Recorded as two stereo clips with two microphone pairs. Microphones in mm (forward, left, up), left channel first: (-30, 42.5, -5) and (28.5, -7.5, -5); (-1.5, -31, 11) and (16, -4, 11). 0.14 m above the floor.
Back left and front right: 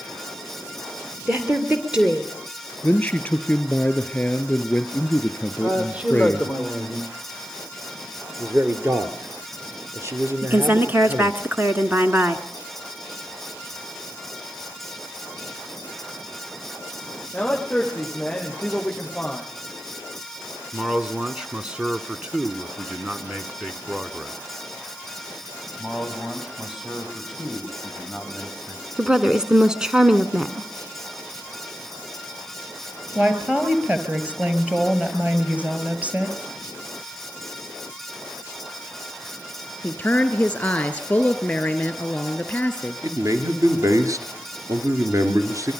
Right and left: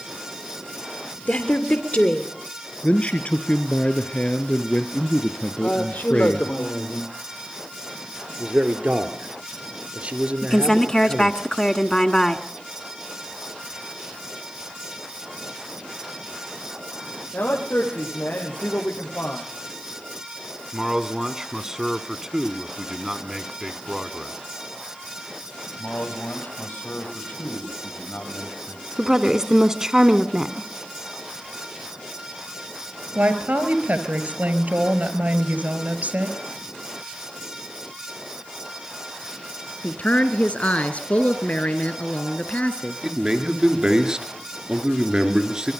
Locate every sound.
1.3 s a woman speaking: 110° right, 3 m; by 2.3 s 120° right, 2.5 m
2.8 s a man speaking: 150° right, 2.5 m
5.6 s a man speaking: 115° right, 4.5 m
8.4 s a man speaking: 10° left, 2.5 m
10.4 s a woman speaking: 80° right, 1.3 m
17.3 s a man speaking: 140° right, 9 m
20.7 s a man speaking: 10° left, 1.2 m
25.8 s a man speaking: 125° right, 5 m
29.0 s a woman speaking: 20° left, 1.0 m
33.1 s a woman speaking: 30° left, 3 m
39.8 s a woman speaking: 150° right, 2 m
43.0 s a man speaking: 10° right, 3 m